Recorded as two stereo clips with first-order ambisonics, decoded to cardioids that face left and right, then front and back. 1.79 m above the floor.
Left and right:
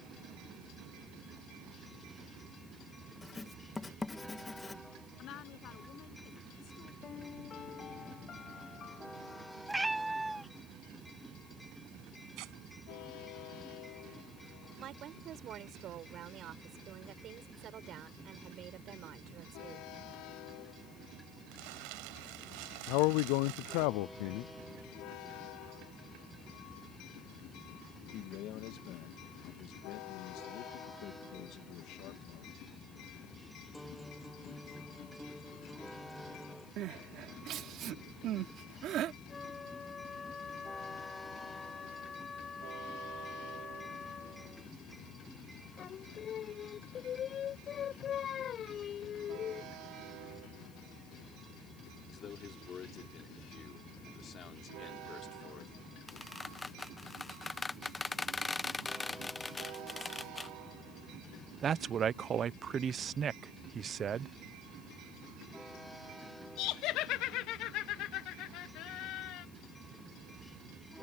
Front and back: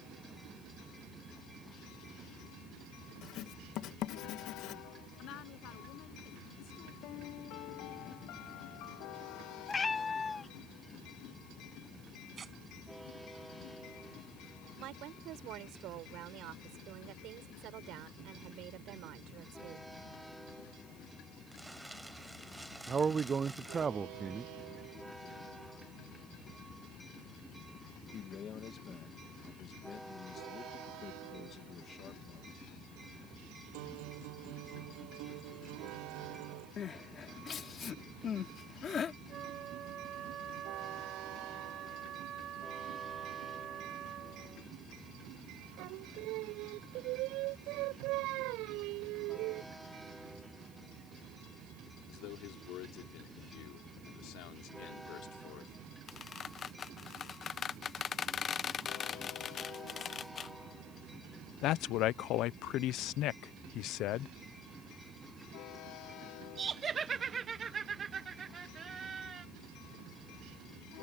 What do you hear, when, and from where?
3.2 s writing: 10° left
5.2 s a woman speaking: 40° left
7.0 s a piano: 25° left
9.7 s a cat meowing: 25° right
12.4 s tearing paper: 110° right
14.8 s a woman speaking: 140° right
21.5 s crumpling: 90° right
22.9 s a man speaking: 105° left
28.1 s a man speaking: 55° left
33.7 s a guitar: straight behind
36.8 s crying: 55° right
39.3 s a flute: 155° left
45.8 s singing: 150° left
52.1 s a man speaking: 30° left
56.1 s a squeak: 20° left
61.6 s a man speaking: 30° right
66.6 s laughter: 115° left